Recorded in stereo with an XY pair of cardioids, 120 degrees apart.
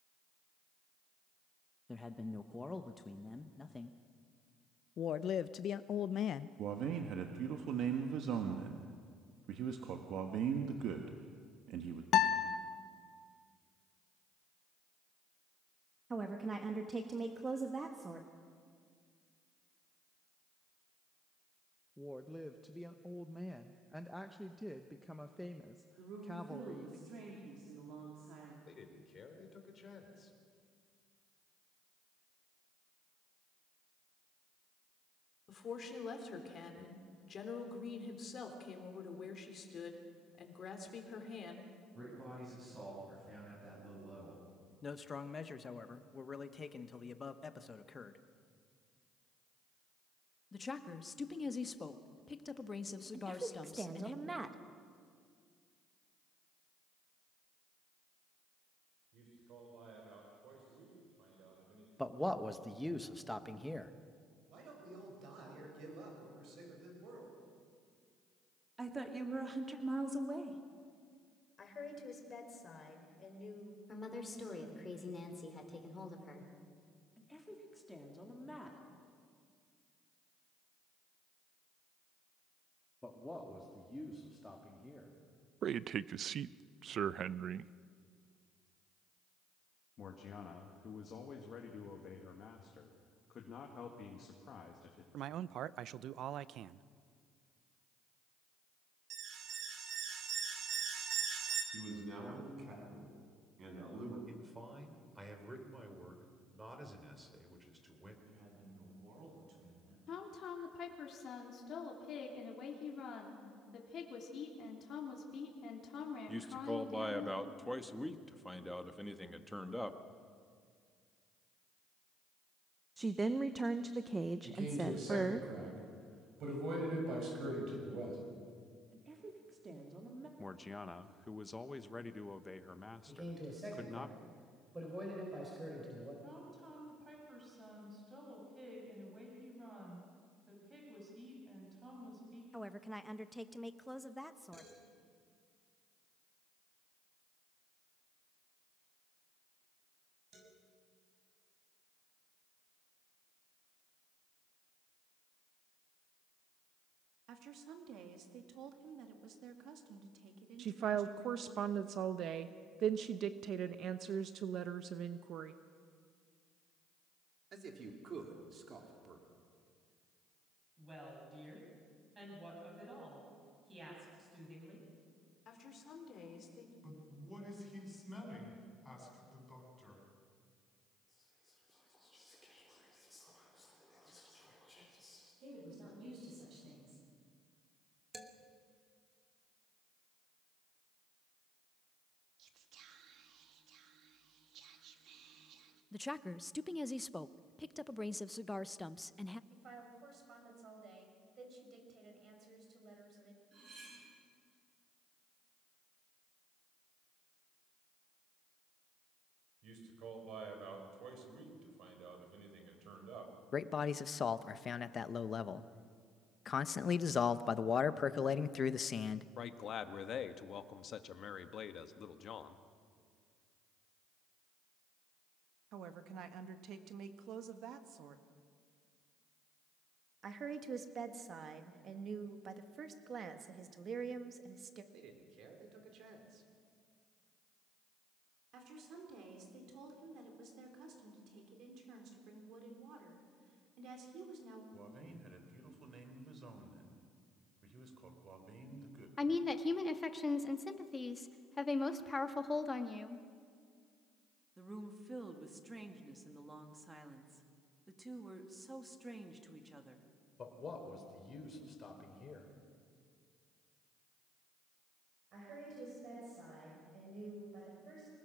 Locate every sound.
1.9 s a man speaking: 15° left, 0.9 m
5.0 s a woman speaking: 55° left, 0.5 m
6.6 s a man speaking: 65° right, 1.3 m
12.1 s a guitar: 65° left, 1.1 m
16.1 s a woman speaking: 25° right, 1.4 m
22.0 s a woman speaking: straight ahead, 0.9 m
26.0 s a woman speaking: 70° right, 3.5 m
28.6 s a man speaking: 40° left, 4 m
35.5 s a woman speaking: 45° left, 3.5 m
42.0 s a man speaking: 35° right, 8.5 m
44.8 s a man speaking: 30° left, 1.3 m
50.5 s a woman speaking: 25° left, 1.5 m
53.1 s a woman speaking: 20° right, 1.6 m
59.1 s a man speaking: 70° right, 4 m
62.0 s a man speaking: 5° left, 1.2 m
64.5 s a man speaking: 70° right, 7 m
68.8 s a woman speaking: 20° right, 2.5 m
71.6 s a woman speaking: 35° left, 4.5 m
73.9 s a woman speaking: 25° left, 4.5 m
77.2 s a woman speaking: 5° left, 3 m
83.0 s a man speaking: 10° left, 2.5 m
85.6 s a man speaking: 50° right, 0.5 m
90.0 s a man speaking: 50° left, 2 m
95.1 s a man speaking: 65° right, 0.6 m
99.1 s an alarm: 65° right, 3 m
101.7 s a man speaking: 45° right, 8 m
104.3 s a man speaking: 15° right, 3.5 m
108.2 s a man speaking: 65° right, 8.5 m
110.1 s a woman speaking: 55° left, 3 m
116.3 s a man speaking: 5° left, 1.4 m
123.0 s a woman speaking: 20° right, 0.7 m
124.5 s a man speaking: 60° right, 7.5 m
128.9 s a woman speaking: 30° right, 1.9 m
130.4 s a man speaking: 15° left, 1.1 m
133.1 s a man speaking: 15° right, 4.5 m
136.2 s a woman speaking: 25° right, 6 m
142.5 s a woman speaking: straight ahead, 1.1 m
144.5 s a man speaking: 20° right, 8 m
150.3 s a man speaking: 60° right, 8 m
157.3 s a woman speaking: 70° right, 2.5 m
160.6 s a woman speaking: 60° right, 0.8 m
167.5 s a man speaking: 45° right, 2.5 m
170.8 s a woman speaking: 20° right, 8.5 m
175.4 s a woman speaking: 50° left, 4.5 m
176.8 s a man speaking: 10° left, 7.5 m
181.1 s whispering: straight ahead, 3.5 m
185.4 s a woman speaking: 60° right, 8.5 m
188.1 s a man speaking: 15° right, 2.5 m
192.4 s whispering: 65° right, 2 m
195.9 s a woman speaking: 10° left, 0.7 m
199.5 s a woman speaking: 45° right, 5 m
203.5 s cutlery clinking: 45° right, 9 m
209.6 s a man speaking: 65° right, 4.5 m
213.5 s a man speaking: 40° left, 0.8 m
219.4 s a man speaking: 50° left, 1.2 m
225.7 s a woman speaking: 65° right, 1.5 m
230.2 s a woman speaking: 45° right, 1.8 m
234.9 s a man speaking: 70° right, 3.5 m
238.5 s a woman speaking: 65° right, 4 m
244.7 s a man speaking: 40° right, 4 m
249.2 s a woman speaking: 20° left, 1.5 m
254.6 s a woman speaking: 15° right, 2.5 m
260.4 s a man speaking: 35° left, 4.5 m
265.3 s a woman speaking: 60° right, 6 m